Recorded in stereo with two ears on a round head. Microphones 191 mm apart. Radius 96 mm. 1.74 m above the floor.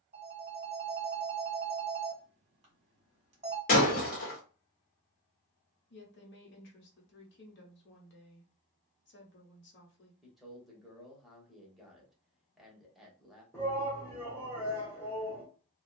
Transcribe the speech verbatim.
Yet they may interest the Three Kingdoms one day, said Berwin softly. He told the girl how he had got it, and at last...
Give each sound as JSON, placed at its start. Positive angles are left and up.
{"t": 0.1, "sound": "a phone ringing", "side_deg": -30, "distance_m": 1.2}
{"t": 3.7, "sound": "breaking glass", "side_deg": 40, "distance_m": 1.4}
{"t": 5.9, "sound": "a woman speaking", "side_deg": 60, "distance_m": 1.1}
{"t": 10.2, "sound": "a man speaking", "side_deg": 0, "distance_m": 1.1}
{"t": 13.5, "sound": "a shout", "side_deg": 15, "distance_m": 0.9}